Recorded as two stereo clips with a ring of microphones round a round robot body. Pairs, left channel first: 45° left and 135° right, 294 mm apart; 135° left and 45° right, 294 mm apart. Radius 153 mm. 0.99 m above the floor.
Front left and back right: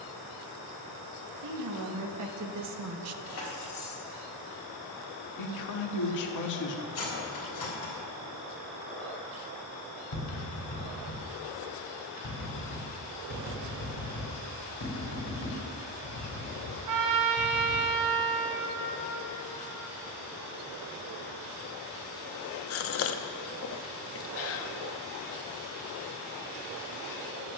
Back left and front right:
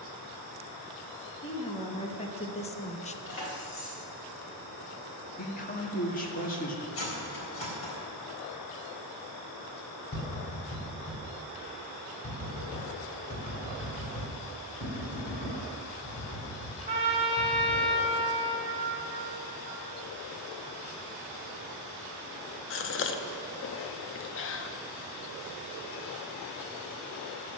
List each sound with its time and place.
1.4 s a woman speaking: 155° right, 1.7 m; by 3.1 s 160° right, 0.9 m
3.2 s keys jangling: 85° left, 4 m
5.4 s a man speaking: 70° left, 1.7 m
7.0 s cutlery clinking: 90° left, 3.5 m
10.1 s tapping: 75° left, 4 m
16.9 s a trumpet: 115° right, 2 m
22.7 s a gasp: 90° left, 0.6 m